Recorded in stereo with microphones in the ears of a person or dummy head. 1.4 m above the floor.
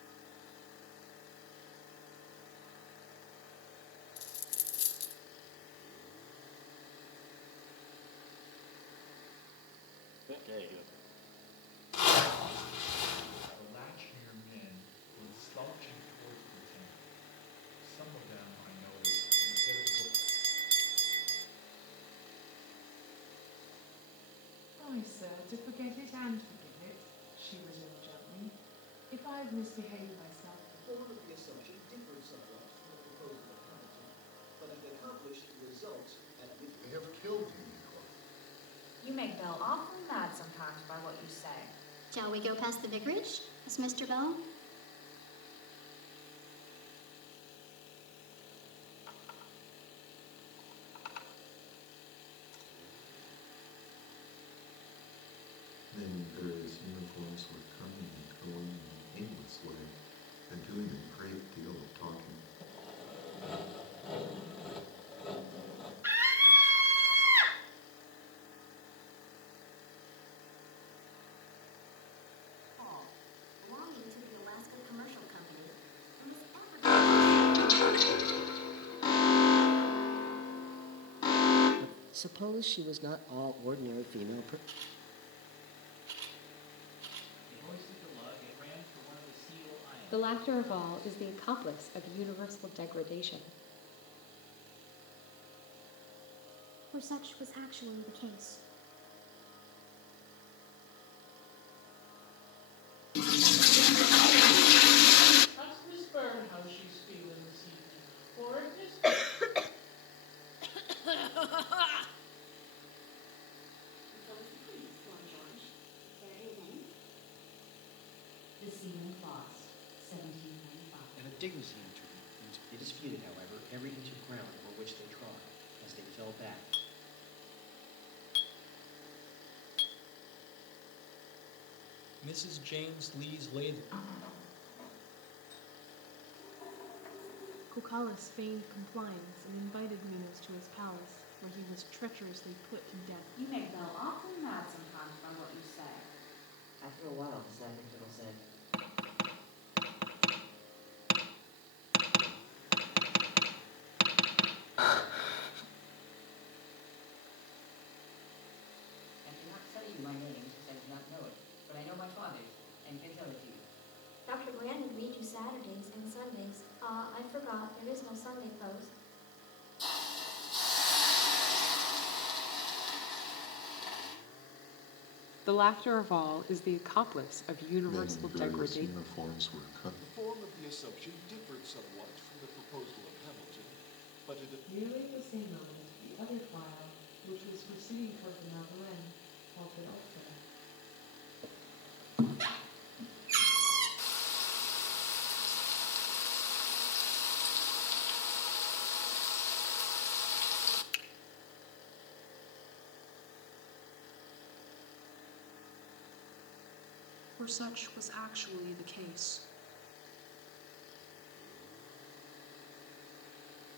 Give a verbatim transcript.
Okay. The latch near men was slouching towards the tent. Some of them, I noticed, instead of going... Why, sir, to forget it and forgive it, she resumed gently. If I have misbehaved myself... The form of the assumption differs somewhat from the proposal of Hamilton, but it accomplished the result at which they have killed you. You make Bell awfully mad sometimes by what you say. Shall we go past the vicarage? Is Mister Bell? Many various uniforms were coming and going in an aimless way, and doing a great deal of talking. Suppose she was not all ordinary female per- The laughter of all is the accomplice of universal degradation. For such was actually the case. Ask Miss Byrne how she's feeling this evening. For it is... Dignity entered into they disputed, however, every inch of ground over which they trod, as they fell back. Missus James Lee's lathe. Cucallus feigned compliance and invited Minos to his palace, where he was treacherously put to death. You make Bell awfully mad sometimes by what you say. After a while, the Slapping Fiddle said, my name, since I did not know it, but I know my father's, and can tell it to you. Doctor Brandon read you Saturdays and Sundays. Ah, uh, I forgot, there is no Sunday post. The laughter of all is the accomplice of universal degradation. Uniforms were cut. The form of the assumption differed somewhat from the proposal of Hamilton, but it... Nearly the same moment, the other file, which was proceeding toward the Mavelin, halted also. For such was actually the case.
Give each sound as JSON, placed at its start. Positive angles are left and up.
{"t": 4.2, "sound": "a dropped coin", "side_deg": 55, "distance_m": 1.4}
{"t": 10.3, "sound": "a rattle", "side_deg": -60, "distance_m": 1.0}
{"t": 11.9, "sound": "a zipper", "side_deg": 50, "distance_m": 4.5}
{"t": 13.6, "sound": "a man speaking", "side_deg": 65, "distance_m": 4.5}
{"t": 19.0, "sound": "a bell", "side_deg": -35, "distance_m": 0.8}
{"t": 24.8, "sound": "a woman speaking", "side_deg": -5, "distance_m": 7.0}
{"t": 30.7, "sound": "a man speaking", "side_deg": -40, "distance_m": 4.0}
{"t": 36.8, "sound": "a man speaking", "side_deg": -50, "distance_m": 3.5}
{"t": 39.0, "sound": "a woman speaking", "side_deg": 30, "distance_m": 5.5}
{"t": 42.1, "sound": "a woman speaking", "side_deg": -85, "distance_m": 1.4}
{"t": 49.1, "sound": "a running tap", "side_deg": 70, "distance_m": 3.5}
{"t": 55.9, "sound": "a man speaking", "side_deg": 75, "distance_m": 5.0}
{"t": 62.6, "sound": "sawing", "side_deg": 5, "distance_m": 2.5}
{"t": 66.0, "sound": "a scream", "side_deg": -10, "distance_m": 2.5}
{"t": 72.8, "sound": "a woman speaking", "side_deg": -85, "distance_m": 2.5}
{"t": 76.8, "sound": "an alarm", "side_deg": 30, "distance_m": 3.5}
{"t": 81.8, "sound": "a man speaking", "side_deg": -50, "distance_m": 0.7}
{"t": 84.7, "sound": "a camera shutter", "side_deg": -65, "distance_m": 1.5}
{"t": 87.5, "sound": "a man speaking", "side_deg": -5, "distance_m": 6.5}
{"t": 90.1, "sound": "a woman speaking", "side_deg": 50, "distance_m": 0.9}
{"t": 96.9, "sound": "a woman speaking", "side_deg": -65, "distance_m": 0.5}
{"t": 103.2, "sound": "a toilet flushing", "side_deg": 60, "distance_m": 0.5}
{"t": 105.6, "sound": "a woman speaking", "side_deg": 30, "distance_m": 5.5}
{"t": 109.0, "sound": "a cough", "side_deg": -5, "distance_m": 0.6}
{"t": 110.6, "sound": "a cough", "side_deg": 80, "distance_m": 0.8}
{"t": 114.1, "sound": "a woman speaking", "side_deg": 0, "distance_m": 4.5}
{"t": 118.6, "sound": "a woman speaking", "side_deg": 70, "distance_m": 4.5}
{"t": 121.2, "sound": "a man speaking", "side_deg": 45, "distance_m": 1.7}
{"t": 122.7, "sound": "a man speaking", "side_deg": -40, "distance_m": 2.5}
{"t": 126.7, "sound": "a clink", "side_deg": 65, "distance_m": 0.7}
{"t": 132.2, "sound": "a man speaking", "side_deg": 90, "distance_m": 1.2}
{"t": 133.9, "sound": "a running tap", "side_deg": 20, "distance_m": 1.5}
{"t": 137.7, "sound": "a woman speaking", "side_deg": -75, "distance_m": 0.6}
{"t": 143.4, "sound": "a woman speaking", "side_deg": 45, "distance_m": 4.0}
{"t": 146.8, "sound": "a man speaking", "side_deg": -25, "distance_m": 4.5}
{"t": 148.7, "sound": "tapping", "side_deg": -65, "distance_m": 1.5}
{"t": 154.8, "sound": "breathing", "side_deg": 45, "distance_m": 1.4}
{"t": 159.2, "sound": "a man speaking", "side_deg": 35, "distance_m": 8.0}
{"t": 164.3, "sound": "a woman speaking", "side_deg": 25, "distance_m": 6.0}
{"t": 169.8, "sound": "a hiss", "side_deg": 5, "distance_m": 7.0}
{"t": 175.5, "sound": "a woman speaking", "side_deg": 60, "distance_m": 0.6}
{"t": 177.9, "sound": "a man speaking", "side_deg": 30, "distance_m": 1.4}
{"t": 180.0, "sound": "a man speaking", "side_deg": 5, "distance_m": 2.5}
{"t": 184.7, "sound": "a woman speaking", "side_deg": 80, "distance_m": 8.5}
{"t": 191.4, "sound": "a squeak", "side_deg": -45, "distance_m": 1.2}
{"t": 194.0, "sound": "frying", "side_deg": 20, "distance_m": 0.8}
{"t": 200.9, "sound": "a finger snap", "side_deg": 65, "distance_m": 1.1}
{"t": 207.4, "sound": "a woman speaking", "side_deg": -80, "distance_m": 1.1}